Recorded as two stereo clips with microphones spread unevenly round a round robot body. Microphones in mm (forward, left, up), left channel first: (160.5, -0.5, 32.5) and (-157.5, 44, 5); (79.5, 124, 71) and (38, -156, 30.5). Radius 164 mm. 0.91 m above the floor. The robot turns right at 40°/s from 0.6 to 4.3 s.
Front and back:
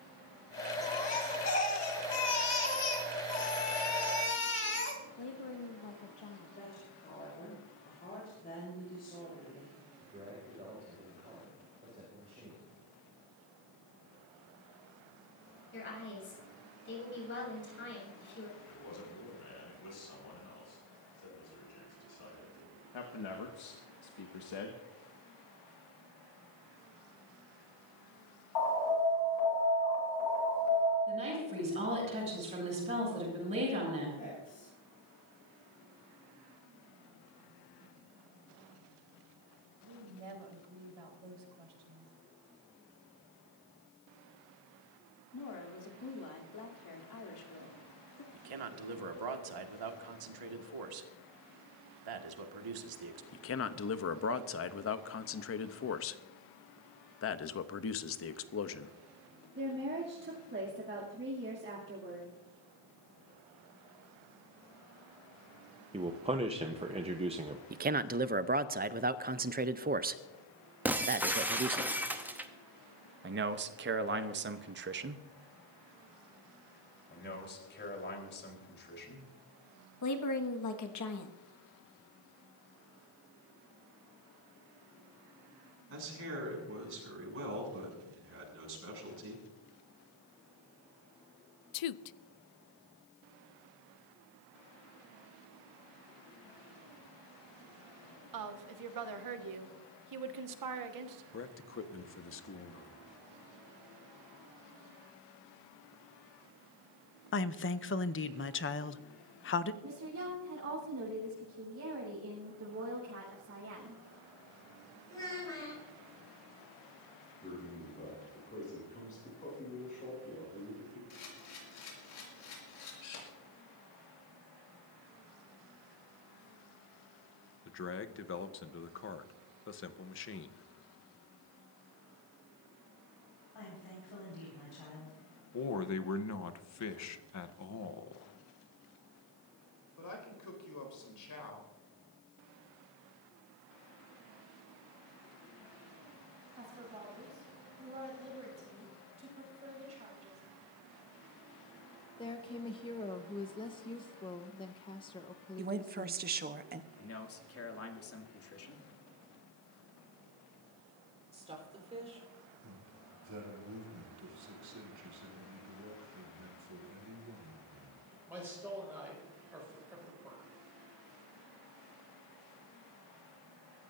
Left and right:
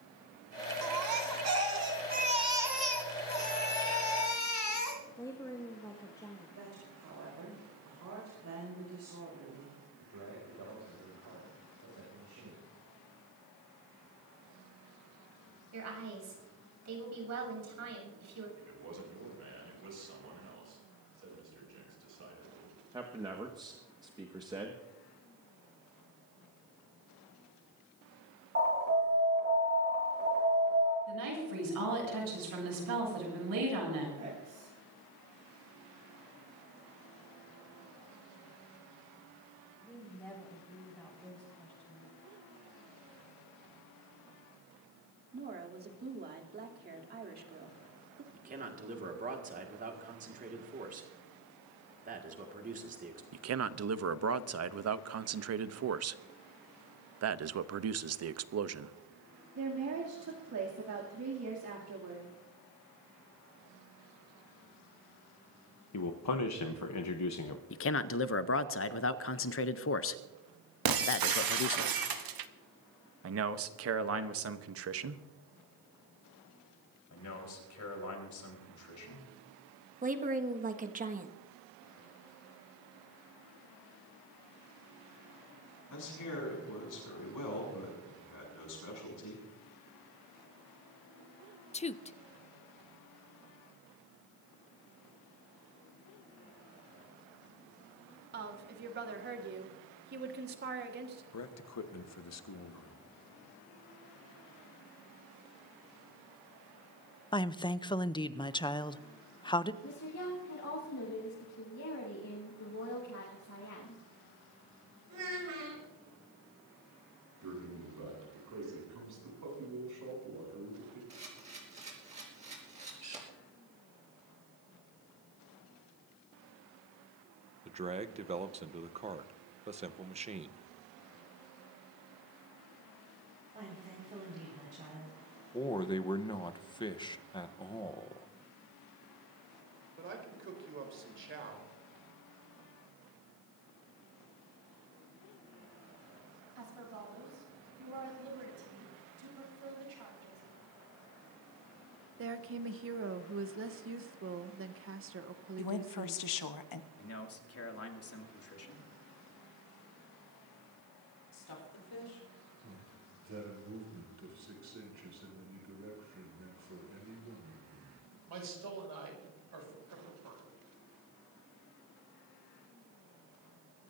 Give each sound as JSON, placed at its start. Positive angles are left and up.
{"t": 0.8, "sound": "a baby crying", "azimuth_deg": -90, "distance_m": 1.9}
{"t": 5.2, "sound": "a woman speaking", "azimuth_deg": 0, "distance_m": 1.7}
{"t": 6.5, "sound": "a woman speaking", "azimuth_deg": -75, "distance_m": 5.5}
{"t": 10.0, "sound": "a man speaking", "azimuth_deg": -115, "distance_m": 6.0}
{"t": 15.7, "sound": "a woman speaking", "azimuth_deg": -70, "distance_m": 7.0}
{"t": 18.6, "sound": "a man speaking", "azimuth_deg": -55, "distance_m": 7.5}
{"t": 22.9, "sound": "a man speaking", "azimuth_deg": -25, "distance_m": 1.6}
{"t": 28.6, "sound": "an alarm", "azimuth_deg": -45, "distance_m": 10.0}
{"t": 31.1, "sound": "a woman speaking", "azimuth_deg": -115, "distance_m": 7.5}
{"t": 34.2, "sound": "a man speaking", "azimuth_deg": -75, "distance_m": 9.5}
{"t": 39.8, "sound": "a woman speaking", "azimuth_deg": 170, "distance_m": 4.0}
{"t": 45.3, "sound": "a woman speaking", "azimuth_deg": -45, "distance_m": 2.5}
{"t": 48.3, "sound": "a man speaking", "azimuth_deg": -165, "distance_m": 1.8}
{"t": 53.3, "sound": "a man speaking", "azimuth_deg": -65, "distance_m": 0.7}
{"t": 59.5, "sound": "a woman speaking", "azimuth_deg": -130, "distance_m": 2.5}
{"t": 65.9, "sound": "a man speaking", "azimuth_deg": 105, "distance_m": 0.9}
{"t": 67.7, "sound": "a man speaking", "azimuth_deg": 120, "distance_m": 0.6}
{"t": 70.8, "sound": "breaking glass", "azimuth_deg": -105, "distance_m": 0.7}
{"t": 73.2, "sound": "a man speaking", "azimuth_deg": -135, "distance_m": 0.9}
{"t": 77.1, "sound": "a man speaking", "azimuth_deg": 50, "distance_m": 4.5}
{"t": 80.0, "sound": "a woman speaking", "azimuth_deg": -45, "distance_m": 1.6}
{"t": 85.9, "sound": "a man speaking", "azimuth_deg": 120, "distance_m": 7.5}
{"t": 91.7, "sound": "a woman speaking", "azimuth_deg": 10, "distance_m": 0.6}
{"t": 98.3, "sound": "a woman speaking", "azimuth_deg": -155, "distance_m": 1.5}
{"t": 101.3, "sound": "a man speaking", "azimuth_deg": 45, "distance_m": 1.2}
{"t": 107.3, "sound": "a woman speaking", "azimuth_deg": 5, "distance_m": 0.6}
{"t": 109.8, "sound": "a woman speaking", "azimuth_deg": 125, "distance_m": 6.5}
{"t": 115.1, "sound": "a child speaking", "azimuth_deg": -90, "distance_m": 9.0}
{"t": 117.4, "sound": "a man speaking", "azimuth_deg": -80, "distance_m": 9.5}
{"t": 121.1, "sound": "a camera shutter", "azimuth_deg": -30, "distance_m": 5.5}
{"t": 127.7, "sound": "a man speaking", "azimuth_deg": -50, "distance_m": 0.8}
{"t": 133.6, "sound": "a woman speaking", "azimuth_deg": -30, "distance_m": 5.0}
{"t": 135.5, "sound": "a man speaking", "azimuth_deg": 5, "distance_m": 0.9}
{"t": 140.0, "sound": "a man speaking", "azimuth_deg": -50, "distance_m": 4.5}
{"t": 146.6, "sound": "a woman speaking", "azimuth_deg": -115, "distance_m": 8.5}
{"t": 152.2, "sound": "a woman speaking", "azimuth_deg": -85, "distance_m": 1.0}
{"t": 155.6, "sound": "a woman speaking", "azimuth_deg": 110, "distance_m": 1.0}
{"t": 157.0, "sound": "a man speaking", "azimuth_deg": 40, "distance_m": 2.5}
{"t": 161.3, "sound": "a woman speaking", "azimuth_deg": 100, "distance_m": 3.5}
{"t": 162.6, "sound": "a man speaking", "azimuth_deg": -150, "distance_m": 5.0}
{"t": 168.3, "sound": "a man speaking", "azimuth_deg": -105, "distance_m": 6.0}